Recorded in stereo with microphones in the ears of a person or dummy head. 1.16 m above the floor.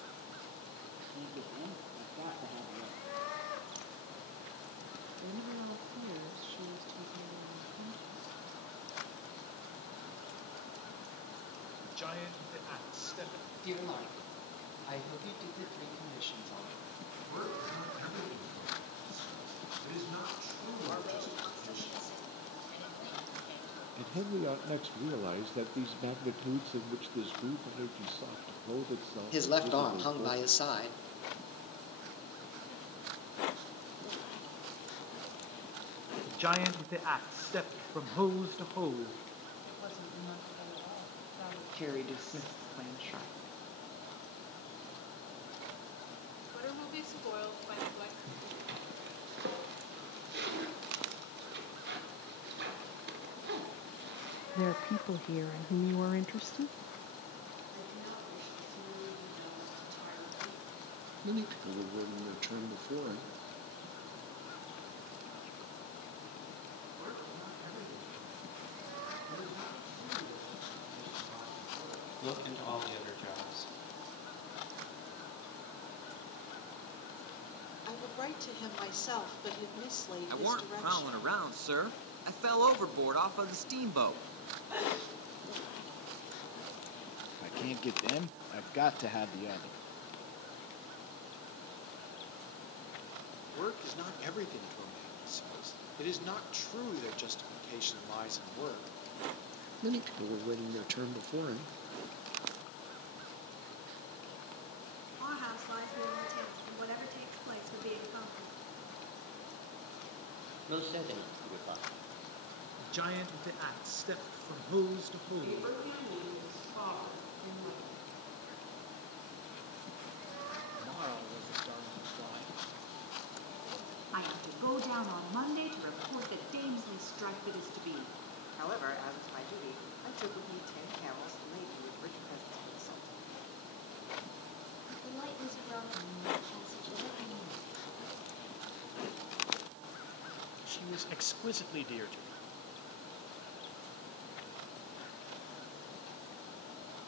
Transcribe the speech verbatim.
Giant the axe. Step it. Dear Mark, I hope you did the three commissions all right. Work out everything. It is not true. And Henry ought next realize that these magnitudes in which this group energy sought to clothe itself. His left arm hung by his side. The giant with the axe stepped from hose to hose. It wasn't enough at all. Carrie dismissed the plan sharply. Butter will be spoiled by neglect. There are people here in whom you are interested? I do not wish to see you developed entirely. Many people were waiting their turn before him. Work is not everything. It is not true that such conditions ought to work. Look into all the other jobs. I would write to him myself, but have mislaid his direction. I weren't prowling around, sir. I fell overboard off of the steamboat. If I can't get them, I've got to have the other. Work is not everything to a man, he says. It is not true that justification lies in work. Many people were waiting their turn before him. Our house lies near the Thames, and whatever takes place will be in comfort. Most certainly, he replied. The giant with the axe stepped from hose to hose. Abraham Lincoln was father and mother. Mara, was the startled reply. I am to go down on Monday to report the Damesley strike that is to be. However, as was my duty, I took with me ten camels laden with rich presents for the Sultan. But the light was broken in my passage every night. She was exquisitely dear to you.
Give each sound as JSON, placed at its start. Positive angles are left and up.
{"t": 0.9, "sound": "a man speaking", "side_deg": -35, "distance_m": 2.5}
{"t": 3.8, "sound": "tapping", "side_deg": -25, "distance_m": 5.0}
{"t": 5.2, "sound": "a woman speaking", "side_deg": -70, "distance_m": 1.9}
{"t": 11.8, "sound": "a man speaking", "side_deg": -5, "distance_m": 4.5}
{"t": 13.6, "sound": "a woman speaking", "side_deg": 30, "distance_m": 9.5}
{"t": 17.3, "sound": "a man speaking", "side_deg": -85, "distance_m": 8.0}
{"t": 20.9, "sound": "a man speaking", "side_deg": 65, "distance_m": 5.5}
{"t": 24.0, "sound": "a man speaking", "side_deg": -30, "distance_m": 0.8}
{"t": 29.3, "sound": "a man speaking", "side_deg": 30, "distance_m": 2.5}
{"t": 36.3, "sound": "a man speaking", "side_deg": -5, "distance_m": 1.2}
{"t": 39.6, "sound": "a woman speaking", "side_deg": 75, "distance_m": 5.0}
{"t": 41.7, "sound": "a woman speaking", "side_deg": 0, "distance_m": 2.0}
{"t": 46.5, "sound": "a woman speaking", "side_deg": 85, "distance_m": 4.5}
{"t": 48.3, "sound": "a zipper", "side_deg": -60, "distance_m": 4.0}
{"t": 54.5, "sound": "a woman speaking", "side_deg": 50, "distance_m": 0.6}
{"t": 57.7, "sound": "a woman speaking", "side_deg": -55, "distance_m": 9.5}
{"t": 61.2, "sound": "a man speaking", "side_deg": -50, "distance_m": 2.0}
{"t": 67.0, "sound": "a man speaking", "side_deg": -20, "distance_m": 7.5}
{"t": 72.2, "sound": "a man speaking", "side_deg": 25, "distance_m": 9.5}
{"t": 77.9, "sound": "a woman speaking", "side_deg": 25, "distance_m": 4.0}
{"t": 80.3, "sound": "a man speaking", "side_deg": -90, "distance_m": 0.8}
{"t": 84.7, "sound": "a sneeze", "side_deg": -5, "distance_m": 6.5}
{"t": 87.4, "sound": "a man speaking", "side_deg": 40, "distance_m": 0.7}
{"t": 93.5, "sound": "a man speaking", "side_deg": 45, "distance_m": 2.5}
{"t": 99.8, "sound": "a man speaking", "side_deg": -50, "distance_m": 0.6}
{"t": 105.2, "sound": "a woman speaking", "side_deg": -75, "distance_m": 3.5}
{"t": 110.7, "sound": "a man speaking", "side_deg": -35, "distance_m": 2.5}
{"t": 112.8, "sound": "a man speaking", "side_deg": -60, "distance_m": 1.2}
{"t": 115.4, "sound": "a woman speaking", "side_deg": -80, "distance_m": 5.5}
{"t": 120.8, "sound": "a man speaking", "side_deg": -25, "distance_m": 1.9}
{"t": 124.1, "sound": "a woman speaking", "side_deg": -75, "distance_m": 2.5}
{"t": 128.6, "sound": "a man speaking", "side_deg": 60, "distance_m": 4.0}
{"t": 134.9, "sound": "a woman speaking", "side_deg": 10, "distance_m": 8.0}
{"t": 140.7, "sound": "a man speaking", "side_deg": 65, "distance_m": 1.6}